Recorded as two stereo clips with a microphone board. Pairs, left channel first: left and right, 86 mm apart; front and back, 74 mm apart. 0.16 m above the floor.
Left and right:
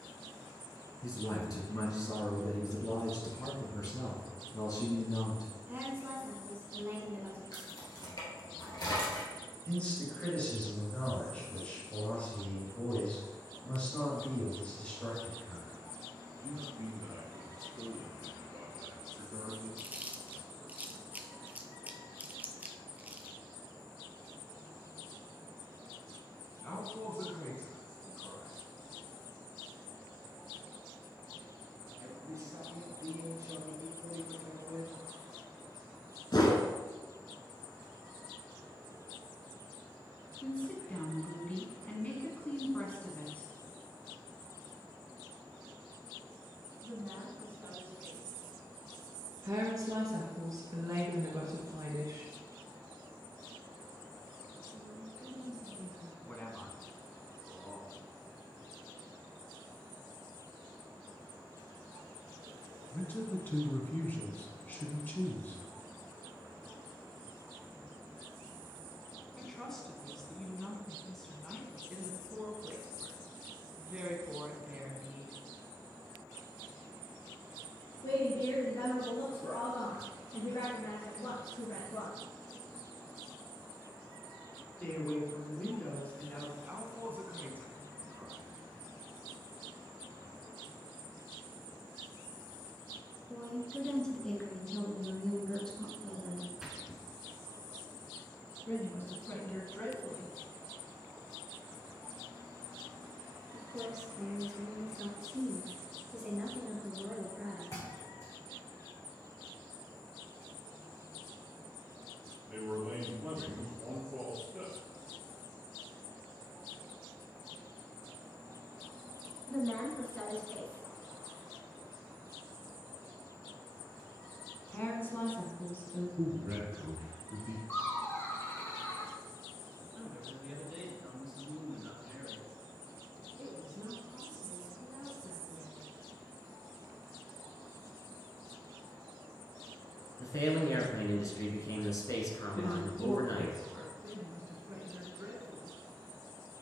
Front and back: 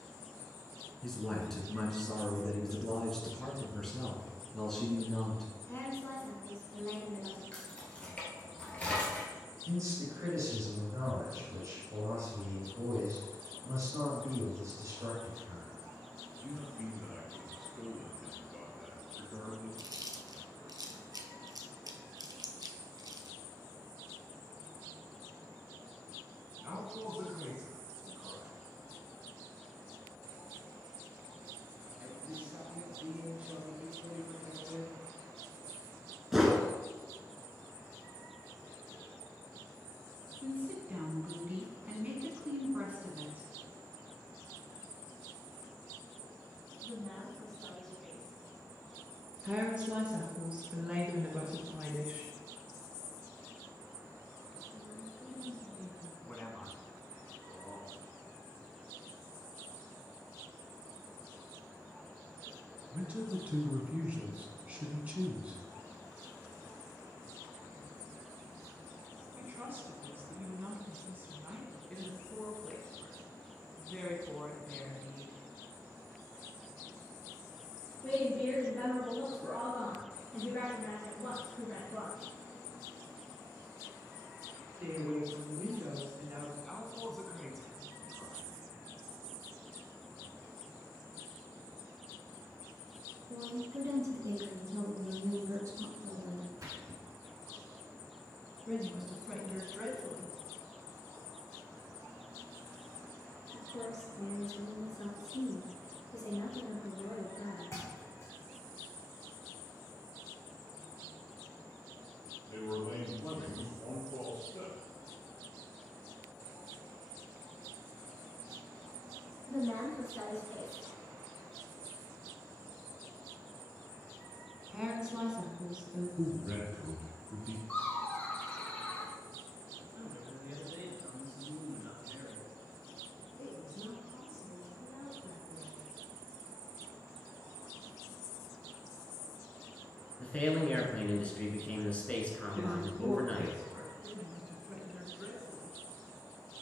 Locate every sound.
1.0 s a man speaking: 80° left, 1.5 m
5.7 s a woman speaking: 40° right, 2 m
7.5 s keys jangling: 65° left, 1.9 m
9.7 s a man speaking: 160° left, 2.5 m
16.4 s a man speaking: 95° right, 2 m
19.8 s chewing: 160° right, 0.7 m
26.6 s a man speaking: 130° left, 1.4 m
32.0 s a man speaking: 115° right, 1.9 m
36.3 s a whoosh: 95° left, 0.9 m
40.4 s a woman speaking: 140° left, 1.3 m
46.8 s a woman speaking: 75° right, 1.7 m
49.4 s a woman speaking: 115° right, 1.9 m
54.7 s a woman speaking: 75° right, 2.5 m
56.2 s a man speaking: 55° left, 1.2 m
62.9 s a man speaking: 130° left, 1.4 m
69.4 s a woman speaking: 170° left, 1.4 m
71.9 s a woman speaking: 60° right, 1.2 m
78.0 s a woman speaking: 75° left, 1.8 m
84.8 s a woman speaking: 150° left, 2 m
86.6 s a man speaking: 80° right, 1.2 m
93.3 s a woman speaking: 170° left, 1.7 m
96.6 s a splash: 175° right, 1.9 m
98.7 s a man speaking: 95° left, 1.3 m
103.5 s a woman speaking: 10° right, 2 m
107.7 s a thud: 45° left, 2.5 m
112.5 s a man speaking: 10° right, 2.5 m
119.5 s a woman speaking: 20° left, 1.9 m
124.7 s a woman speaking: 115° left, 1.1 m
126.2 s a man speaking: 115° right, 1.4 m
127.7 s laughter: 55° left, 1.7 m
129.9 s a man speaking: 165° right, 1.8 m
133.4 s a woman speaking: 25° right, 1.9 m
140.2 s a man speaking: 65° left, 1.5 m
142.6 s a woman speaking: 125° left, 2.0 m
144.0 s a man speaking: 105° right, 1.3 m